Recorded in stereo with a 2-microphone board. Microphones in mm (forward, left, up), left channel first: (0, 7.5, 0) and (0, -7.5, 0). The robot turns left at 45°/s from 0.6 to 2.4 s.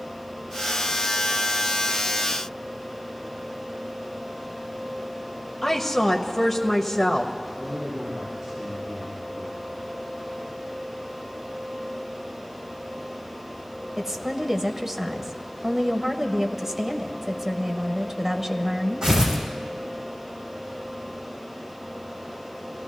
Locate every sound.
5.6 s a woman speaking: 5° left (ahead or behind), 1.0 m
7.6 s a man speaking: 65° right (ahead or behind), 5.5 m
14.0 s a woman speaking: 30° right (ahead or behind), 1.0 m
19.0 s tearing paper: 75° right (ahead or behind), 4 m